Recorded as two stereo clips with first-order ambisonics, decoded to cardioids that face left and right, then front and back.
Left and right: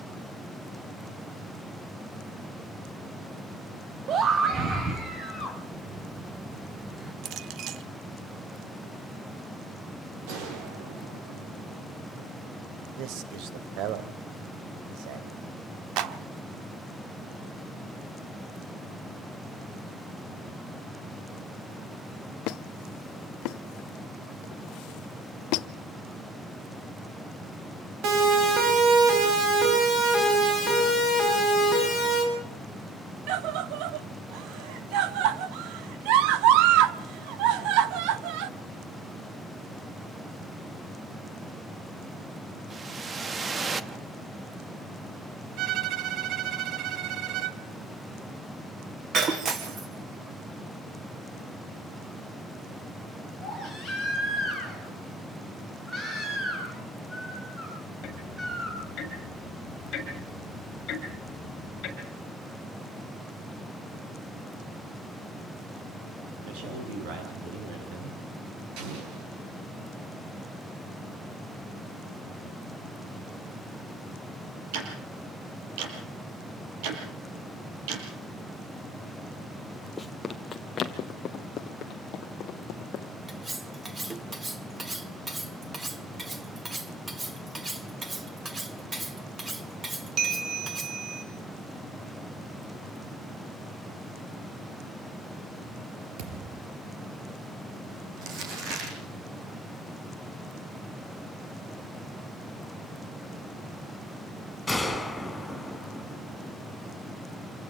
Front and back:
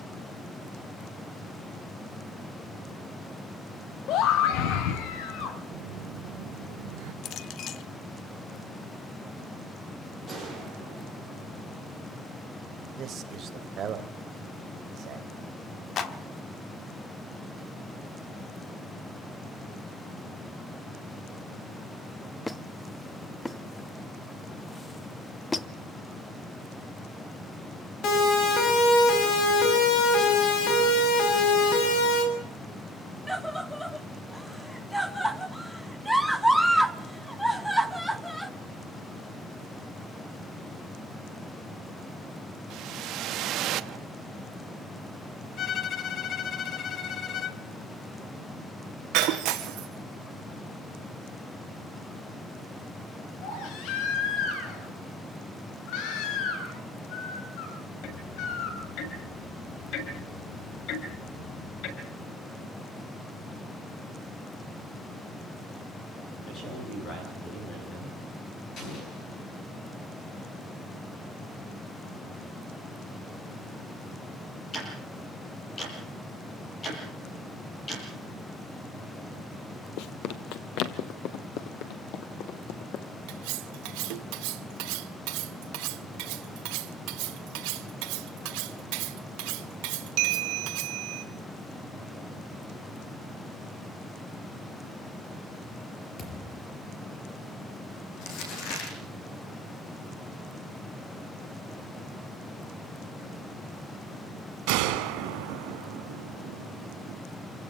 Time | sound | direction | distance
4.1 | a scream | 40° right | 0.8 m
5.7 | a phone buzzing | 170° right | 2 m
7.2 | a clink | 45° right | 0.8 m
10.3 | a gunshot | 85° right | 8.5 m
13.0 | a man speaking | 120° right | 2.5 m
16.0 | a clap | 60° right | 1.4 m
22.5 | a squeak | 80° left | 0.7 m
28.0 | a siren | 45° right | 6 m
33.3 | a scream | 90° right | 1.3 m
42.7 | a whoosh | 160° right | 0.9 m
45.6 | a violin | 55° right | 1.2 m
49.1 | breaking glass | 145° right | 3 m
53.4 | a baby crying | 5° right | 7 m
58.0 | ticking | 40° left | 7 m
66.5 | a man speaking | 60° right | 9.5 m
68.8 | an explosion | 55° right | 6.5 m
74.7 | ticking | 75° right | 6 m
80.0 | running footsteps | 10° left | 1.3 m
83.3 | cutlery clinking | 170° right | 1.3 m
90.2 | a bell | 150° right | 3.5 m
96.2 | a thud | 65° right | 3.5 m
98.2 | crumpling | 40° right | 6.5 m
104.7 | a gunshot | 170° left | 3 m